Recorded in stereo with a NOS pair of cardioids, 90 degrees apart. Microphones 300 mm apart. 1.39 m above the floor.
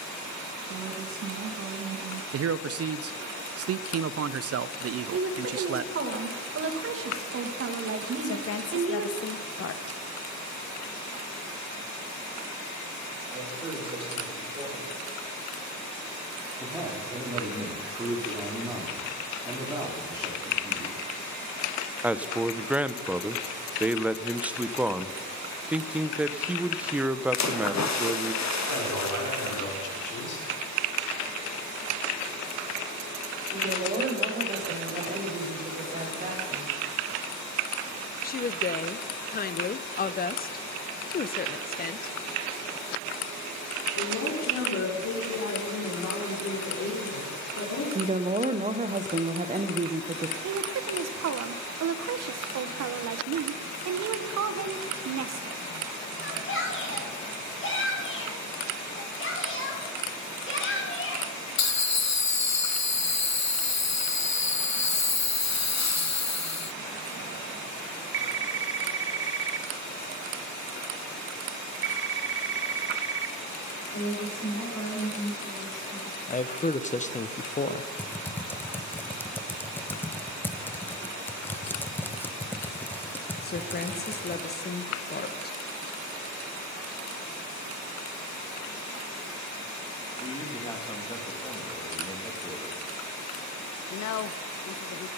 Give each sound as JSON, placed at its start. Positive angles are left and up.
{"t": 0.7, "sound": "a woman speaking", "azimuth_deg": -65, "distance_m": 2.5}
{"t": 2.3, "sound": "a man speaking", "azimuth_deg": -50, "distance_m": 0.5}
{"t": 5.1, "sound": "a woman speaking", "azimuth_deg": -45, "distance_m": 1.8}
{"t": 8.2, "sound": "a woman speaking", "azimuth_deg": 50, "distance_m": 1.3}
{"t": 13.3, "sound": "a man speaking", "azimuth_deg": -15, "distance_m": 5.5}
{"t": 16.6, "sound": "a man speaking", "azimuth_deg": -10, "distance_m": 3.0}
{"t": 22.0, "sound": "a man speaking", "azimuth_deg": -5, "distance_m": 0.7}
{"t": 27.3, "sound": "a splash", "azimuth_deg": 60, "distance_m": 1.3}
{"t": 28.7, "sound": "a man speaking", "azimuth_deg": 70, "distance_m": 3.5}
{"t": 33.5, "sound": "a woman speaking", "azimuth_deg": -25, "distance_m": 6.5}
{"t": 38.2, "sound": "a woman speaking", "azimuth_deg": 30, "distance_m": 0.6}
{"t": 44.0, "sound": "a woman speaking", "azimuth_deg": 50, "distance_m": 5.0}
{"t": 48.0, "sound": "a woman speaking", "azimuth_deg": -25, "distance_m": 0.8}
{"t": 50.4, "sound": "a woman speaking", "azimuth_deg": -60, "distance_m": 1.1}
{"t": 56.2, "sound": "a shout", "azimuth_deg": 40, "distance_m": 5.0}
{"t": 61.6, "sound": "laughter", "azimuth_deg": 60, "distance_m": 0.6}
{"t": 68.1, "sound": "a phone ringing", "azimuth_deg": -40, "distance_m": 0.9}
{"t": 73.9, "sound": "a woman speaking", "azimuth_deg": 50, "distance_m": 5.5}
{"t": 76.3, "sound": "a man speaking", "azimuth_deg": 25, "distance_m": 0.8}
{"t": 78.0, "sound": "typing on a keyboard", "azimuth_deg": 5, "distance_m": 0.8}
{"t": 83.4, "sound": "a woman speaking", "azimuth_deg": 30, "distance_m": 1.6}
{"t": 90.2, "sound": "a man speaking", "azimuth_deg": 15, "distance_m": 2.0}
{"t": 93.9, "sound": "a woman speaking", "azimuth_deg": 70, "distance_m": 0.7}